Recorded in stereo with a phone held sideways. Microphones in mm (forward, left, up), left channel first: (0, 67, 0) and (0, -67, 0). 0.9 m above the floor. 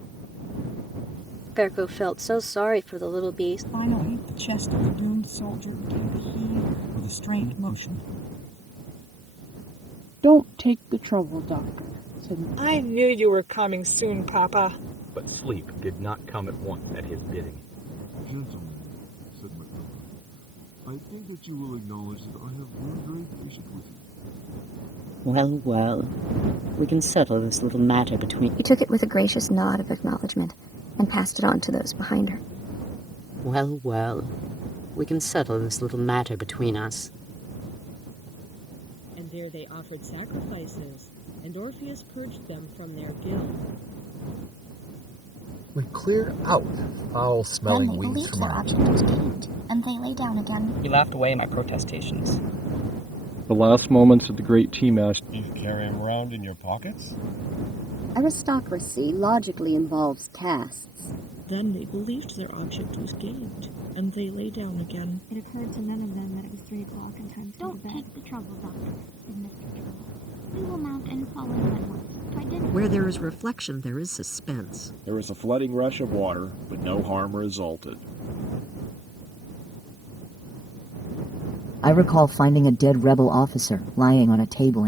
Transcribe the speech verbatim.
Scarecrow felt so sorry for the little beast. Finally, the chest of the doomed soldier began to heave with a strange motion. Don't take the trouble, Doctor, said Mister I knew you were coming soon, Papa. But sleep did not come at once at his bidding. Gentlemen, said Macmillan, I think that you will acknowledge that I have been very patient with you. Well, well, we can settle this little matter between... He took it with a gracious nod of acknowledgement and passed it on to those behind her. Well, well, we can settle this little matter between us. And there they offered sacrifices, and Orpheus purged them from their guilt. We cleared out foul-smelling weeds from our object, and they lay down again. He laughed away my protestations. The last moments of the great tea mash. You carry them around in your pockets? Aristocracy logically involves castes. Then they believed their object was gained, and they lay down again. It occurred to none of them that it was three o'clock and time to go to bed. Don't take the trouble, Doctor, said Mister Trouble. We will mount and follow them at once. Where there is reflection, there is suspense. There was a flooding rush of water, but no harm resulted. I recall finding a dead rebel officer lying on a table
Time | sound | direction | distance
1.6 | a woman speaking | 5° left (ahead or behind) | ?
3.7 | a man speaking | 45° left (ahead or behind) | ?
10.2 | a woman speaking | 45° right (ahead or behind) | ?
12.6 | a woman speaking | 60° right (ahead or behind) | ?
15.2 | a man speaking | 10° right (ahead or behind) | ?
18.3 | a man speaking | 40° right (ahead or behind) | ?
25.2 | a woman speaking | 55° right (ahead or behind) | ?
28.6 | a woman speaking | 30° left (ahead or behind) | ?
33.4 | a woman speaking | centre (ahead or behind) | ?
39.2 | a woman speaking | 50° left (ahead or behind) | ?
45.8 | a man speaking | 35° right (ahead or behind) | ?
47.7 | a woman speaking | 30° right (ahead or behind) | ?
50.8 | a man speaking | 60° left (ahead or behind) | ?
53.5 | a man speaking | 10° right (ahead or behind) | ?
55.3 | a man speaking | 75° left (ahead or behind) | ?
58.1 | a woman speaking | 30° right (ahead or behind) | ?
61.5 | a woman speaking | 55° left (ahead or behind) | ?
65.3 | a woman speaking | 85° left | ?
67.6 | a woman speaking | 10° left (ahead or behind) | ?
72.7 | a man speaking | centre (ahead or behind) | ?
75.1 | a man speaking | 50° right (ahead or behind) | ?
81.8 | a man speaking | 30° left (ahead or behind) | ?